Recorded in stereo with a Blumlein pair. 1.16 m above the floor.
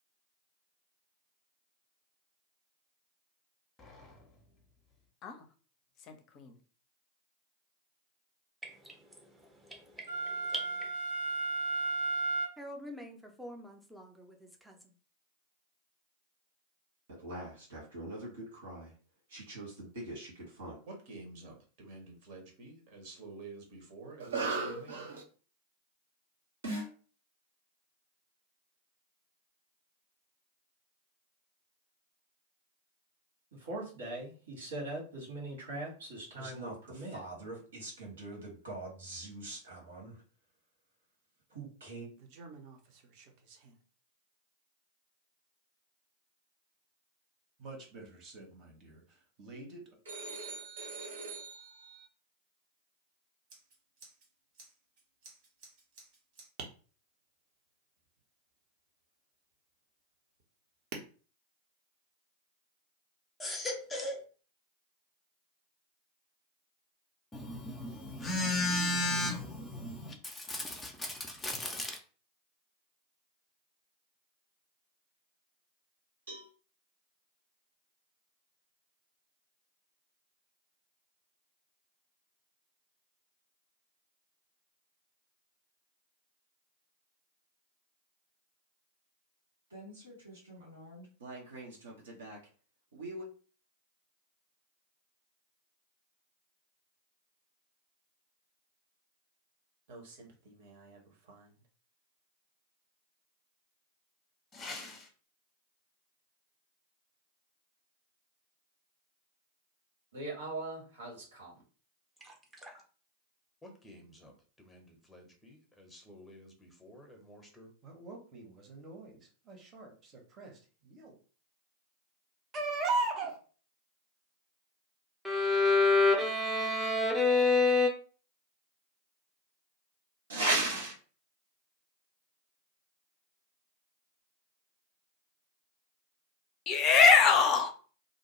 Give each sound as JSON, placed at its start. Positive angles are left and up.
{"t": 3.8, "sound": "a sliding door", "azimuth_deg": 20, "distance_m": 0.7}
{"t": 5.2, "sound": "a woman speaking", "azimuth_deg": 35, "distance_m": 0.5}
{"t": 8.6, "sound": "dripping", "azimuth_deg": -10, "distance_m": 0.7}
{"t": 10.1, "sound": "a flute", "azimuth_deg": -65, "distance_m": 0.7}
{"t": 12.6, "sound": "a woman speaking", "azimuth_deg": 0, "distance_m": 0.6}
{"t": 17.1, "sound": "a man speaking", "azimuth_deg": -55, "distance_m": 1.3}
{"t": 20.9, "sound": "a man speaking", "azimuth_deg": -45, "distance_m": 1.0}
{"t": 24.2, "sound": "a cough", "azimuth_deg": -65, "distance_m": 0.7}
{"t": 26.6, "sound": "a snare drum", "azimuth_deg": -65, "distance_m": 1.6}
{"t": 33.5, "sound": "a man speaking", "azimuth_deg": -65, "distance_m": 1.4}
{"t": 36.4, "sound": "a man speaking", "azimuth_deg": -65, "distance_m": 1.4}
{"t": 42.2, "sound": "a man speaking", "azimuth_deg": -45, "distance_m": 0.7}
{"t": 47.6, "sound": "a man speaking", "azimuth_deg": -35, "distance_m": 0.9}
{"t": 50.0, "sound": "a phone ringing", "azimuth_deg": -65, "distance_m": 1.1}
{"t": 53.5, "sound": "scissors", "azimuth_deg": -50, "distance_m": 1.1}
{"t": 56.6, "sound": "tapping", "azimuth_deg": -40, "distance_m": 0.7}
{"t": 63.4, "sound": "a baby crying", "azimuth_deg": 10, "distance_m": 0.6}
{"t": 67.3, "sound": "a phone buzzing", "azimuth_deg": 15, "distance_m": 0.5}
{"t": 70.2, "sound": "crumpling", "azimuth_deg": 5, "distance_m": 0.5}
{"t": 76.3, "sound": "a cowbell", "azimuth_deg": -70, "distance_m": 1.6}
{"t": 89.7, "sound": "a woman speaking", "azimuth_deg": -70, "distance_m": 1.7}
{"t": 91.2, "sound": "a man speaking", "azimuth_deg": -65, "distance_m": 0.7}
{"t": 99.9, "sound": "a man speaking", "azimuth_deg": -55, "distance_m": 1.0}
{"t": 104.5, "sound": "a whoosh", "azimuth_deg": 20, "distance_m": 1.0}
{"t": 110.1, "sound": "a man speaking", "azimuth_deg": -65, "distance_m": 1.3}
{"t": 112.2, "sound": "dripping", "azimuth_deg": -10, "distance_m": 0.7}
{"t": 113.6, "sound": "a man speaking", "azimuth_deg": 5, "distance_m": 0.8}
{"t": 117.8, "sound": "a man speaking", "azimuth_deg": -25, "distance_m": 0.9}
{"t": 122.5, "sound": "a baby crying", "azimuth_deg": -30, "distance_m": 0.6}
{"t": 125.2, "sound": "a violin", "azimuth_deg": -5, "distance_m": 0.6}
{"t": 130.3, "sound": "a whoosh", "azimuth_deg": -65, "distance_m": 0.8}
{"t": 136.7, "sound": "a shout", "azimuth_deg": 30, "distance_m": 0.6}